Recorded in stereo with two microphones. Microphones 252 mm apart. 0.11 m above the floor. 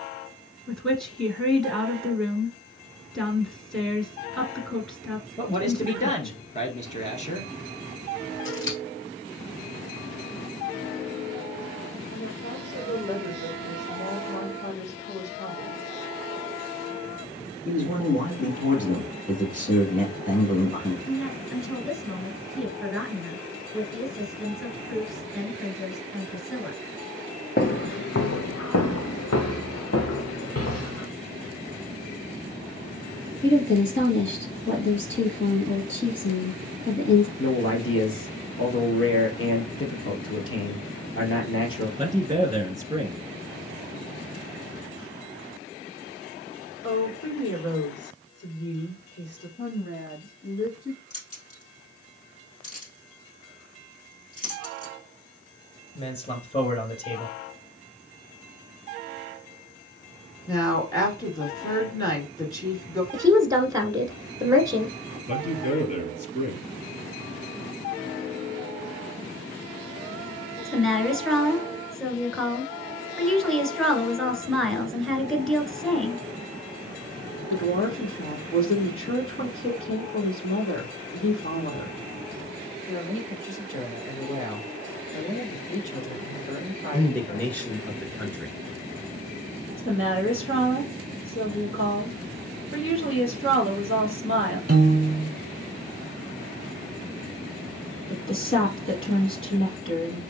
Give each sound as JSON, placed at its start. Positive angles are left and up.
{"t": 0.7, "sound": "a woman speaking", "side_deg": 0, "distance_m": 1.5}
{"t": 5.4, "sound": "a man speaking", "side_deg": 30, "distance_m": 1.4}
{"t": 8.4, "sound": "scissors", "side_deg": 55, "distance_m": 1.8}
{"t": 12.1, "sound": "a woman speaking", "side_deg": 45, "distance_m": 2.5}
{"t": 17.6, "sound": "a man speaking", "side_deg": 35, "distance_m": 2.5}
{"t": 21.1, "sound": "a woman speaking", "side_deg": 0, "distance_m": 1.8}
{"t": 27.6, "sound": "footsteps", "side_deg": 45, "distance_m": 0.7}
{"t": 33.4, "sound": "a woman speaking", "side_deg": 45, "distance_m": 2.0}
{"t": 37.4, "sound": "a man speaking", "side_deg": 55, "distance_m": 1.9}
{"t": 42.0, "sound": "a man speaking", "side_deg": -15, "distance_m": 1.7}
{"t": 46.8, "sound": "a woman speaking", "side_deg": 60, "distance_m": 2.5}
{"t": 49.6, "sound": "a woman speaking", "side_deg": 35, "distance_m": 1.9}
{"t": 51.1, "sound": "keys jangling", "side_deg": 65, "distance_m": 2.0}
{"t": 56.0, "sound": "a man speaking", "side_deg": 25, "distance_m": 1.4}
{"t": 60.5, "sound": "a woman speaking", "side_deg": 15, "distance_m": 1.6}
{"t": 63.1, "sound": "a woman speaking", "side_deg": -10, "distance_m": 1.1}
{"t": 65.3, "sound": "a man speaking", "side_deg": 30, "distance_m": 2.0}
{"t": 70.6, "sound": "a woman speaking", "side_deg": 0, "distance_m": 1.3}
{"t": 77.5, "sound": "a woman speaking", "side_deg": 55, "distance_m": 3.0}
{"t": 82.9, "sound": "a man speaking", "side_deg": 30, "distance_m": 1.7}
{"t": 86.9, "sound": "a man speaking", "side_deg": 5, "distance_m": 1.2}
{"t": 89.7, "sound": "a woman speaking", "side_deg": 55, "distance_m": 3.0}
{"t": 94.7, "sound": "a piano", "side_deg": -35, "distance_m": 0.8}
{"t": 98.1, "sound": "a woman speaking", "side_deg": 55, "distance_m": 2.5}